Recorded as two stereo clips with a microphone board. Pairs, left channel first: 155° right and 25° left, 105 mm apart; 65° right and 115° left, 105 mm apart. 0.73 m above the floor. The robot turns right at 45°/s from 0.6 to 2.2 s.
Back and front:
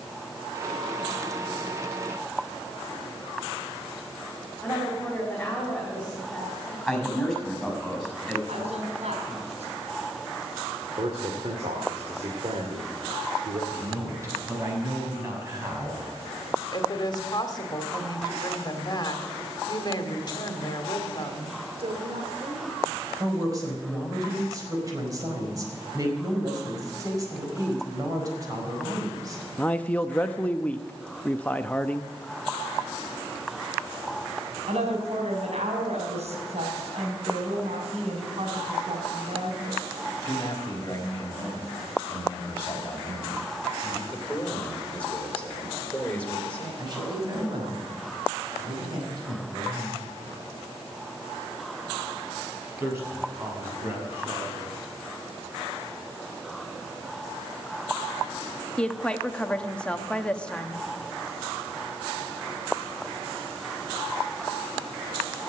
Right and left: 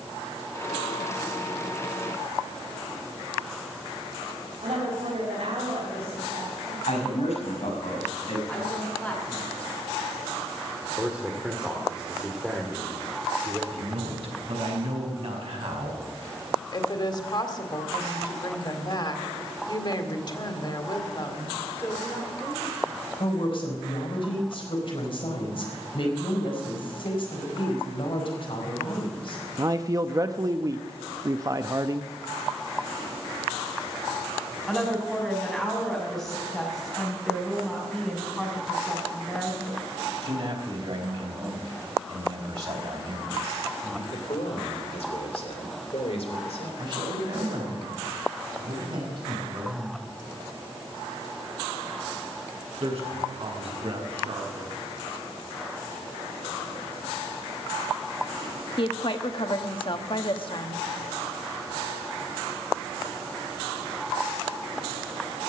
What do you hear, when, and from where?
4.6 s a woman speaking: 125° left, 5.5 m
6.9 s a man speaking: 70° right, 5.5 m
8.5 s a man speaking: 10° left, 4.5 m
11.0 s a man speaking: 35° left, 1.9 m
13.7 s a man speaking: 85° left, 4.5 m
16.7 s a woman speaking: 110° right, 1.9 m
21.8 s a woman speaking: straight ahead, 3 m
23.2 s a woman speaking: 35° right, 4.5 m
29.6 s a man speaking: 135° left, 0.6 m
34.7 s a woman speaking: 20° left, 4.5 m
40.2 s a man speaking: 135° left, 3 m
44.1 s a man speaking: 80° right, 3 m
46.8 s a man speaking: 70° left, 5 m
52.8 s a man speaking: 90° left, 6 m
58.8 s a woman speaking: 80° right, 1.0 m